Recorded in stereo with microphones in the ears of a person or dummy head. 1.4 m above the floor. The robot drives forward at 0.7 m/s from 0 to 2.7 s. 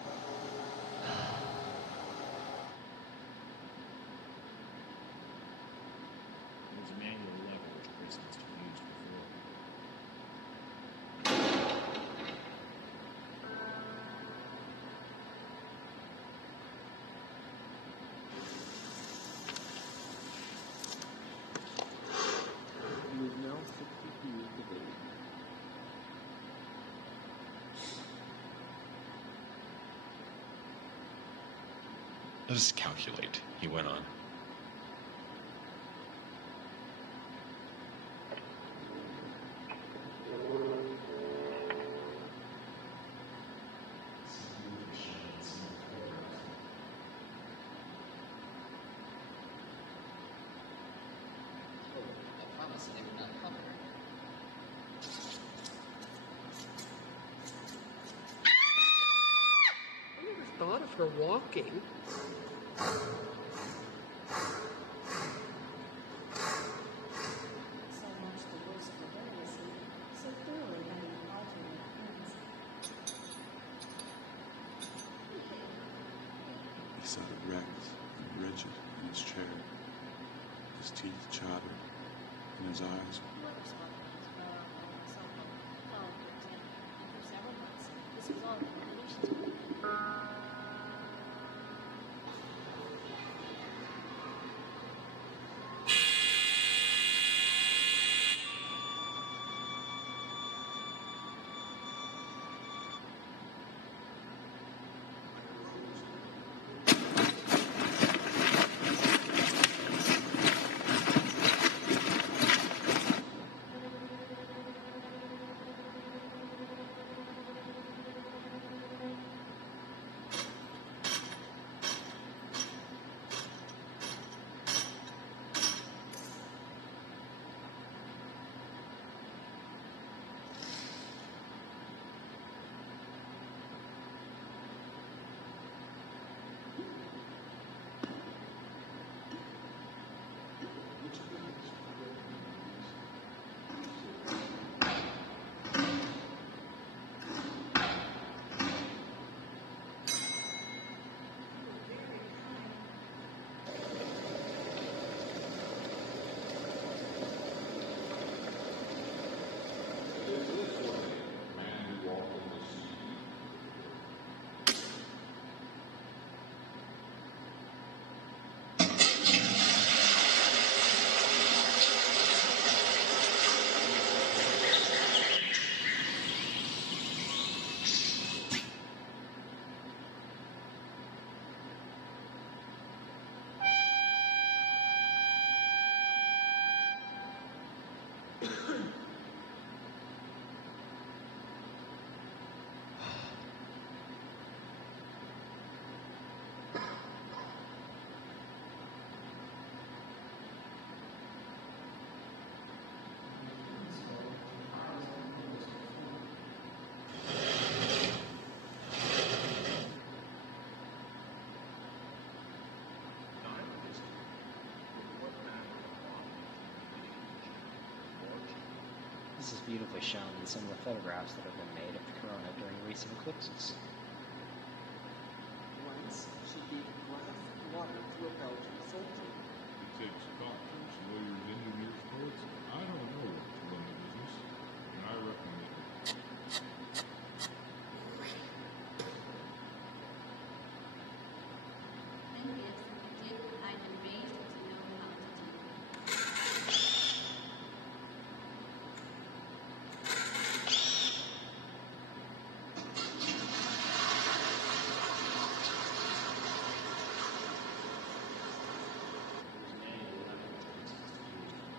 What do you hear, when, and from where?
1.0 s breathing: 70° right (ahead or behind), 4.5 m
6.7 s a man speaking: 75° left (ahead or behind), 2 m
11.2 s a door slam: centre (ahead or behind), 2 m
13.4 s a piano: 60° left (ahead or behind), 9 m
18.3 s breathing: 75° left (ahead or behind), 0.8 m
23.1 s a man speaking: 35° left (ahead or behind), 0.6 m
27.7 s a sneeze: 15° left (ahead or behind), 2.5 m
32.5 s a man speaking: 50° right (ahead or behind), 0.5 m
38.3 s a squeak: 60° right (ahead or behind), 0.6 m
44.2 s a man speaking: 75° left (ahead or behind), 10 m
51.8 s a man speaking: 55° left (ahead or behind), 2 m
55.0 s scissors: 15° right (ahead or behind), 1.1 m
58.5 s a scream: 30° left (ahead or behind), 0.7 m
60.2 s a woman speaking: 45° left (ahead or behind), 0.5 m
62.0 s sawing: 5° left (ahead or behind), 5 m
67.9 s a woman speaking: 30° right (ahead or behind), 3 m
72.8 s cutlery clinking: 55° right (ahead or behind), 1.1 m
75.3 s a woman speaking: 25° right (ahead or behind), 5.5 m
77.0 s a man speaking: 65° left (ahead or behind), 0.6 m
83.4 s a woman speaking: 55° left (ahead or behind), 1.5 m
88.3 s boiling: 60° right (ahead or behind), 0.8 m
89.8 s a piano: 60° right (ahead or behind), 0.6 m
92.3 s a bell: 60° right (ahead or behind), 2 m
98.5 s a violin: 75° left (ahead or behind), 0.9 m
105.3 s a man speaking: 70° right (ahead or behind), 4.5 m
106.9 s a rattle: 55° left (ahead or behind), 0.5 m
113.7 s a violin: 10° left (ahead or behind), 1.1 m
120.3 s a rattle: 75° right (ahead or behind), 1.0 m
126.1 s a dropped coin: 20° left (ahead or behind), 4.5 m
130.5 s crushing: 30° left (ahead or behind), 8.5 m
136.8 s a pop: 10° right (ahead or behind), 3.5 m
141.0 s a man speaking: 5° right (ahead or behind), 3 m
143.7 s a drawer: 20° left (ahead or behind), 3.5 m
150.1 s a bell: 85° right, 7 m
151.5 s a woman speaking: 90° right, 4.5 m
153.7 s boiling: 20° right (ahead or behind), 4 m
160.1 s a man speaking: 40° left (ahead or behind), 3 m
164.7 s breaking glass: 35° right (ahead or behind), 1.2 m
168.8 s a toilet flushing: 50° right (ahead or behind), 0.6 m
174.4 s a bird: 80° left, 3.5 m
178.5 s a clunk: 10° left (ahead or behind), 0.8 m
183.6 s a trumpet: 30° right (ahead or behind), 1.0 m
188.4 s a cough: 80° left, 1.4 m
193.0 s breathing: 70° left (ahead or behind), 1.0 m
196.7 s a cough: 50° right (ahead or behind), 1.7 m
203.2 s a man speaking: 80° left, 3.5 m
207.1 s a sliding door: 45° right (ahead or behind), 0.6 m
213.4 s a man speaking: 75° right (ahead or behind), 2 m
219.4 s a man speaking: 5° left (ahead or behind), 0.6 m
225.7 s a woman speaking: 25° left (ahead or behind), 3 m
229.8 s a man speaking: 65° left (ahead or behind), 1.0 m
236.1 s writing: 25° right (ahead or behind), 0.5 m
237.9 s throat clearing: 85° right, 3.5 m
242.3 s a woman speaking: 85° left, 3 m
245.9 s a camera shutter: 50° left (ahead or behind), 4 m
252.8 s a toilet flushing: 65° right (ahead or behind), 0.7 m
259.5 s a man speaking: 30° right (ahead or behind), 3.5 m